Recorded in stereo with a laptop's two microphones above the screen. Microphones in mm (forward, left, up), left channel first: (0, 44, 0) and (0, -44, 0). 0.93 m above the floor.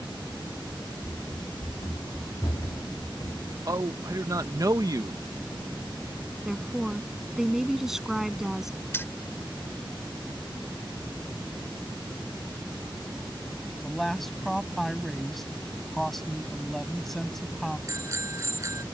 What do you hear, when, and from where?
1.0 s running footsteps: 35° left (ahead or behind); by 3.6 s 60° left (ahead or behind)
3.7 s a man speaking: 40° right (ahead or behind)
6.5 s a woman speaking: 5° right (ahead or behind)
8.9 s keys jangling: 25° left (ahead or behind)
13.8 s a woman speaking: 5° left (ahead or behind)
17.9 s a bicycle bell: 35° right (ahead or behind)